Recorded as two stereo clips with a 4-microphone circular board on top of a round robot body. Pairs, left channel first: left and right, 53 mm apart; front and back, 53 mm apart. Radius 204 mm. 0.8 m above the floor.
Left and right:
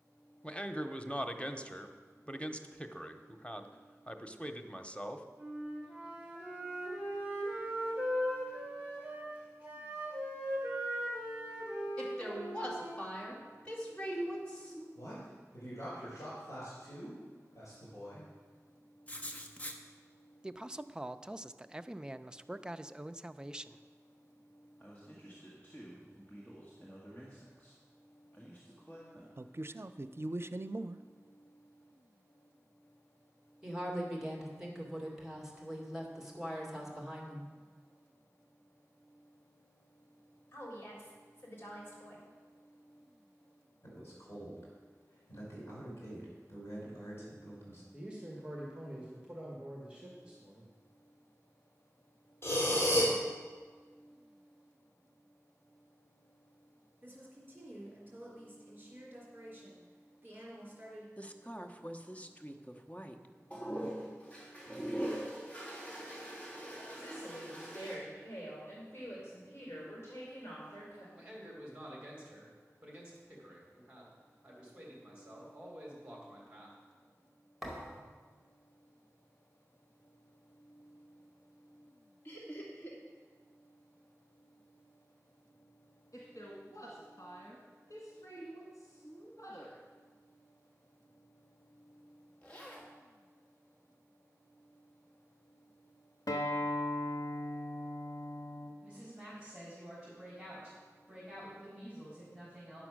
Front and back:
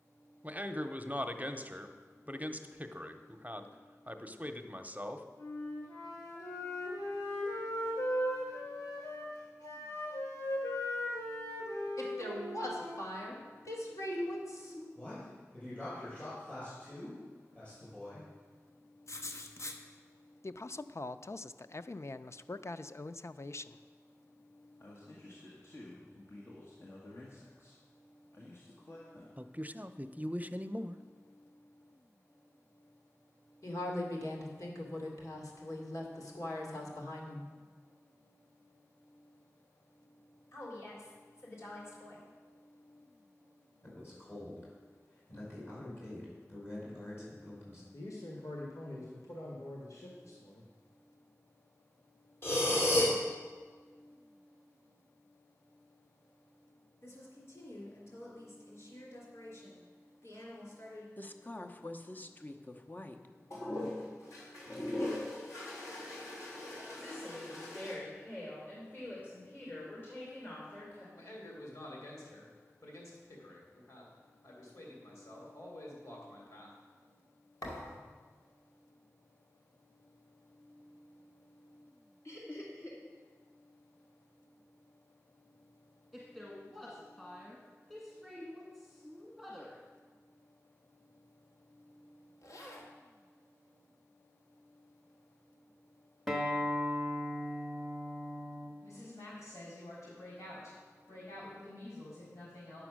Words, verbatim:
My anger was not against her, but against Pickering, who had, I persuaded myself, if there was a fire, this rain would... What? Have you dropped your shot flask too? Asked the boy. The Apostle Paul tells us that every man must work out his own salvation. I was interested, too, in beetles and other insects. I used to collect them. Help yourself if you wish any more. He hardly began to think of what had passed till he left the squire's house behind him. Oh, yes, said the jolliest boy. It was cold, and at the outer gate, the Red Guards had built us. The Eastern Party ponies were put on board the ship this morning. This was continued until, at least in sheer desperation, the animal started... The scarf was the streak of white. Cicely was very pale, and Felix and Peter were taking off their coats. My anger was not against her, but against Pickering, who had, I persuaded myself, always blocked my path. If there was a fire, this rain would smother it. Missus Max says you are to break out. Break out with the measles, if nothing else.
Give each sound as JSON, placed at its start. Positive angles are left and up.
{"t": 0.4, "sound": "a man speaking", "azimuth_deg": 145, "distance_m": 1.0}
{"t": 5.4, "sound": "a flute", "azimuth_deg": -20, "distance_m": 2.0}
{"t": 12.0, "sound": "a woman speaking", "azimuth_deg": 20, "distance_m": 3.0}
{"t": 14.9, "sound": "a man speaking", "azimuth_deg": 65, "distance_m": 5.0}
{"t": 19.1, "sound": "writing", "azimuth_deg": 25, "distance_m": 1.0}
{"t": 20.4, "sound": "a man speaking", "azimuth_deg": -15, "distance_m": 0.6}
{"t": 24.8, "sound": "a man speaking", "azimuth_deg": 30, "distance_m": 1.9}
{"t": 29.4, "sound": "a man speaking", "azimuth_deg": -125, "distance_m": 0.6}
{"t": 33.6, "sound": "a woman speaking", "azimuth_deg": -5, "distance_m": 2.5}
{"t": 40.5, "sound": "a woman speaking", "azimuth_deg": 40, "distance_m": 4.0}
{"t": 43.8, "sound": "a man speaking", "azimuth_deg": 45, "distance_m": 5.0}
{"t": 47.9, "sound": "a man speaking", "azimuth_deg": -15, "distance_m": 1.7}
{"t": 52.4, "sound": "breathing", "azimuth_deg": 45, "distance_m": 2.5}
{"t": 57.0, "sound": "a woman speaking", "azimuth_deg": -30, "distance_m": 3.5}
{"t": 61.2, "sound": "a woman speaking", "azimuth_deg": 40, "distance_m": 1.1}
{"t": 63.5, "sound": "a toilet flushing", "azimuth_deg": 25, "distance_m": 3.5}
{"t": 67.0, "sound": "a woman speaking", "azimuth_deg": 50, "distance_m": 3.0}
{"t": 71.2, "sound": "a man speaking", "azimuth_deg": -20, "distance_m": 2.5}
{"t": 77.6, "sound": "a thud", "azimuth_deg": -5, "distance_m": 2.0}
{"t": 82.2, "sound": "laughter", "azimuth_deg": 35, "distance_m": 2.5}
{"t": 86.1, "sound": "a woman speaking", "azimuth_deg": 80, "distance_m": 2.0}
{"t": 92.4, "sound": "a zipper", "azimuth_deg": 20, "distance_m": 1.7}
{"t": 96.3, "sound": "a guitar", "azimuth_deg": 90, "distance_m": 0.7}
{"t": 98.8, "sound": "a woman speaking", "azimuth_deg": -15, "distance_m": 5.0}